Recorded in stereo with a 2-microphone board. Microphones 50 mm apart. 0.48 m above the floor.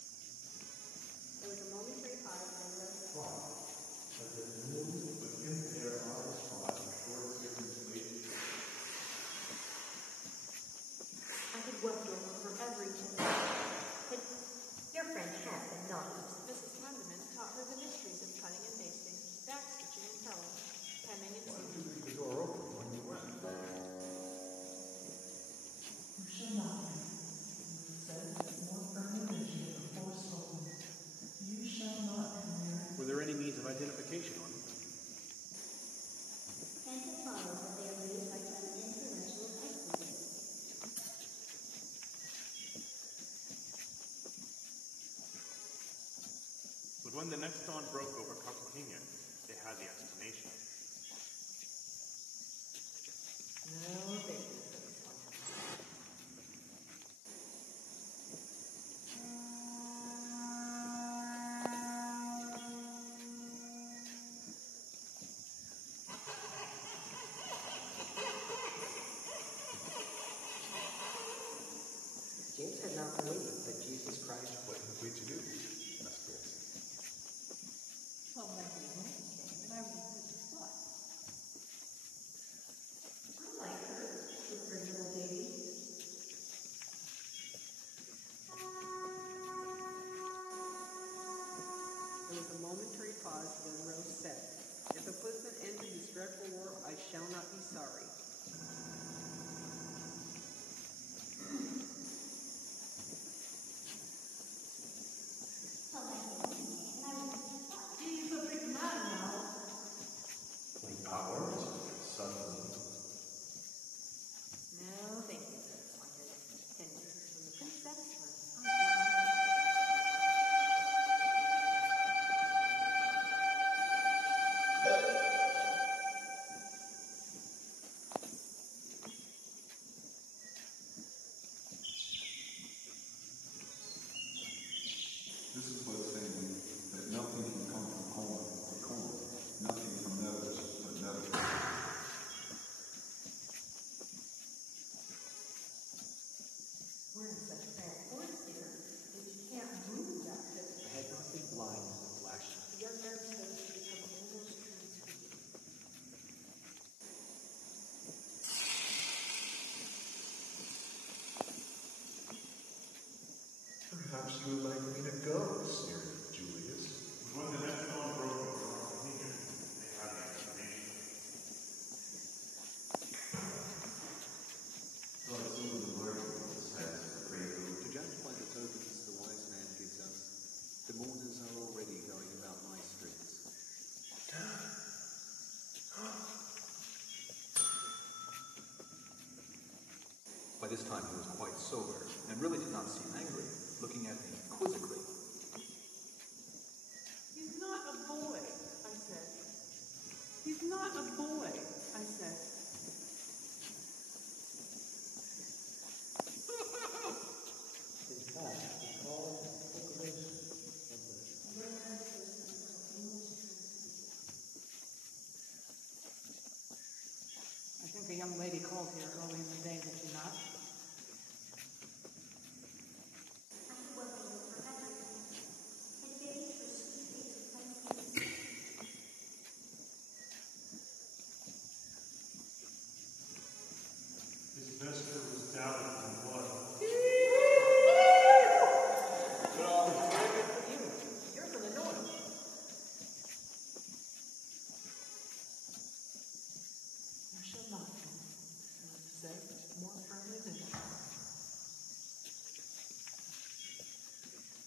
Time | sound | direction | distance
1.4 | a woman speaking | 10° left (ahead or behind) | 0.8 m
3.1 | a man speaking | 15° left (ahead or behind) | 4.5 m
5.2 | a man speaking | 45° left (ahead or behind) | 4 m
8.2 | tearing paper | 70° left (ahead or behind) | 5.5 m
11.5 | a woman speaking | 20° left (ahead or behind) | 1.1 m
13.2 | a gunshot | 50° right (ahead or behind) | 3 m
14.9 | a woman speaking | 20° right (ahead or behind) | 1.5 m
16.4 | a woman speaking | 20° left (ahead or behind) | 1.0 m
21.4 | a man speaking | 40° left (ahead or behind) | 1.7 m
23.4 | a guitar | 55° left (ahead or behind) | 4 m
26.2 | a woman speaking | 20° right (ahead or behind) | 2.5 m
33.0 | a man speaking | 5° left (ahead or behind) | 0.7 m
36.9 | a woman speaking | 20° left (ahead or behind) | 1.4 m
41.0 | scissors | 30° right (ahead or behind) | 2 m
47.0 | a man speaking | 25° right (ahead or behind) | 0.7 m
53.6 | a woman speaking | 40° left (ahead or behind) | 0.9 m
55.3 | dripping | 55° left (ahead or behind) | 0.5 m
59.1 | a flute | 15° left (ahead or behind) | 2.5 m
66.1 | a squeak | 50° left (ahead or behind) | 1.3 m
72.5 | a man speaking | 15° right (ahead or behind) | 1.3 m
74.7 | a man speaking | 20° left (ahead or behind) | 1.1 m
78.3 | a woman speaking | 15° right (ahead or behind) | 1.0 m
83.4 | a woman speaking | 5° left (ahead or behind) | 4 m
88.5 | a trumpet | 70° left (ahead or behind) | 1.4 m
92.3 | a woman speaking | 25° right (ahead or behind) | 0.7 m
98.5 | a gunshot | 45° right (ahead or behind) | 4.5 m
101.4 | throat clearing | 55° left (ahead or behind) | 3 m
105.9 | a woman speaking | 20° right (ahead or behind) | 3.5 m
108.0 | a woman speaking | 5° right (ahead or behind) | 3.5 m
110.8 | a man speaking | 35° right (ahead or behind) | 2.5 m
114.7 | a woman speaking | 10° right (ahead or behind) | 0.9 m
118.6 | a violin | 25° right (ahead or behind) | 2.5 m
124.8 | a cowbell | 90° left | 5 m
131.8 | a bird | 50° right (ahead or behind) | 2 m
135.5 | a man speaking | 60° right (ahead or behind) | 2.5 m
141.3 | a thud | 60° right (ahead or behind) | 3.5 m
147.1 | a woman speaking | 40° right (ahead or behind) | 2.5 m
150.8 | a man speaking | 20° left (ahead or behind) | 1.2 m
152.7 | a woman speaking | 25° right (ahead or behind) | 1.5 m
158.4 | frying | 60° left (ahead or behind) | 2.5 m
163.9 | a man speaking | 40° left (ahead or behind) | 1.8 m
167.2 | a man speaking | 5° right (ahead or behind) | 4 m
173.1 | a splash | 30° left (ahead or behind) | 4.5 m
175.3 | a man speaking | 50° left (ahead or behind) | 5 m
177.8 | a man speaking | 25° right (ahead or behind) | 0.8 m
184.2 | a gasp | 55° left (ahead or behind) | 1.3 m
187.6 | a buzzer | 60° right (ahead or behind) | 1.8 m
190.6 | a man speaking | 10° left (ahead or behind) | 1.1 m
197.3 | a woman speaking | 10° right (ahead or behind) | 1.2 m
200.4 | a woman speaking | 10° left (ahead or behind) | 0.7 m
206.5 | laughter | 25° right (ahead or behind) | 0.7 m
208.1 | a man speaking | 45° right (ahead or behind) | 1.3 m
211.4 | a woman speaking | 75° left (ahead or behind) | 5 m
217.8 | a woman speaking | 15° left (ahead or behind) | 1.0 m
223.7 | a woman speaking | 50° right (ahead or behind) | 3.5 m
228.2 | a camera shutter | 90° left | 1.6 m
234.6 | a man speaking | 15° left (ahead or behind) | 3.5 m
236.8 | a shout | 5° left (ahead or behind) | 1.4 m
240.5 | a man speaking | 20° left (ahead or behind) | 1.9 m
247.3 | a woman speaking | 5° right (ahead or behind) | 1.2 m
250.7 | knocking | 45° right (ahead or behind) | 1.7 m